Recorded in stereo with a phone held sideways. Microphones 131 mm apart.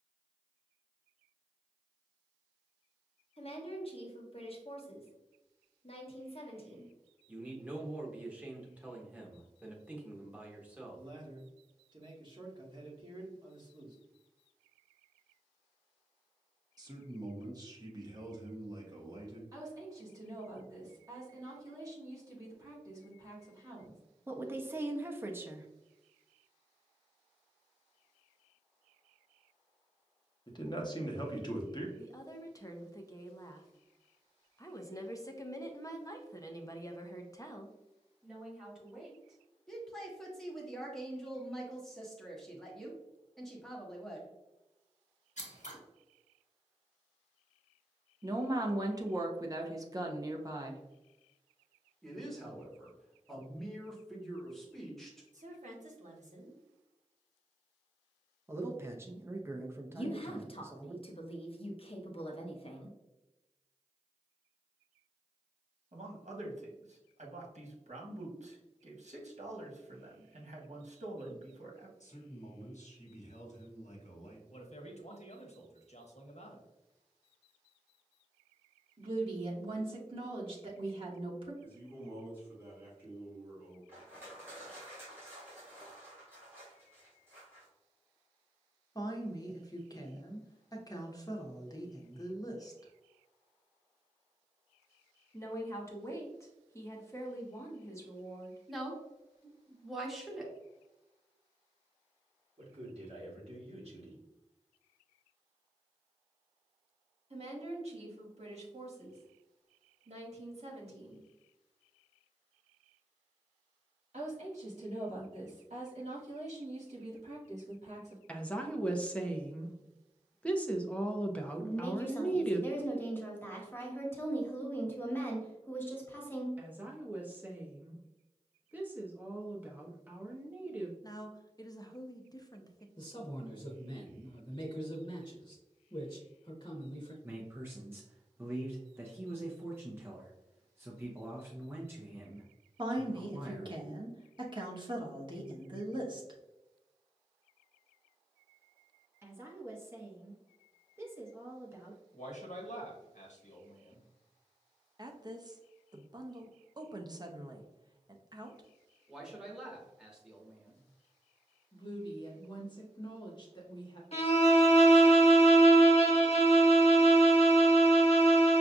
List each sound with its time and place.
3.4 s a woman speaking: 50° left (ahead or behind), 1.1 m
7.3 s a man speaking: 10° right (ahead or behind), 1.0 m
10.9 s a man speaking: 35° right (ahead or behind), 1.2 m
16.8 s a man speaking: 30° right (ahead or behind), 1.0 m
19.5 s a woman speaking: 25° right (ahead or behind), 1.8 m
24.3 s a woman speaking: 20° right (ahead or behind), 0.6 m
30.5 s a man speaking: 35° left (ahead or behind), 0.9 m
32.0 s a woman speaking: 25° left (ahead or behind), 0.6 m
38.2 s a woman speaking: 5° right (ahead or behind), 1.7 m
39.7 s a woman speaking: 5° left (ahead or behind), 1.0 m
45.4 s scissors: 65° left (ahead or behind), 1.3 m
48.2 s a woman speaking: 25° right (ahead or behind), 0.6 m
52.0 s a man speaking: 5° left (ahead or behind), 1.3 m
55.3 s a woman speaking: 65° right (ahead or behind), 1.4 m
58.5 s a man speaking: 20° right (ahead or behind), 0.6 m
60.0 s a woman speaking: 45° left (ahead or behind), 0.8 m
65.9 s a man speaking: 65° right (ahead or behind), 1.2 m
72.0 s a man speaking: 60° left (ahead or behind), 1.3 m
74.5 s a man speaking: 55° left (ahead or behind), 0.9 m
79.0 s a woman speaking: 40° right (ahead or behind), 1.4 m
81.6 s a man speaking: 15° right (ahead or behind), 1.7 m
83.9 s crushing: 15° right (ahead or behind), 1.7 m
89.0 s a woman speaking: 25° left (ahead or behind), 0.8 m
95.3 s a woman speaking: 20° left (ahead or behind), 0.9 m
98.7 s a woman speaking: centre (ahead or behind), 1.0 m
102.6 s a man speaking: 50° right (ahead or behind), 1.9 m
107.3 s a woman speaking: 55° right (ahead or behind), 1.5 m
114.1 s a woman speaking: 60° right (ahead or behind), 1.9 m
118.3 s a woman speaking: 10° left (ahead or behind), 0.6 m
121.6 s a woman speaking: 15° left (ahead or behind), 1.2 m
126.6 s a woman speaking: 15° right (ahead or behind), 0.8 m
131.0 s a woman speaking: 30° left (ahead or behind), 0.5 m
133.0 s a man speaking: 30° left (ahead or behind), 0.8 m
137.2 s a man speaking: 20° right (ahead or behind), 0.7 m
142.8 s a woman speaking: 40° right (ahead or behind), 0.9 m
149.2 s a woman speaking: 20° right (ahead or behind), 0.9 m
152.1 s a man speaking: 65° left (ahead or behind), 1.3 m
155.0 s a woman speaking: 30° right (ahead or behind), 0.6 m
159.1 s a man speaking: 5° right (ahead or behind), 1.2 m
161.7 s a woman speaking: 35° left (ahead or behind), 1.1 m
164.1 s a violin: 50° left (ahead or behind), 0.9 m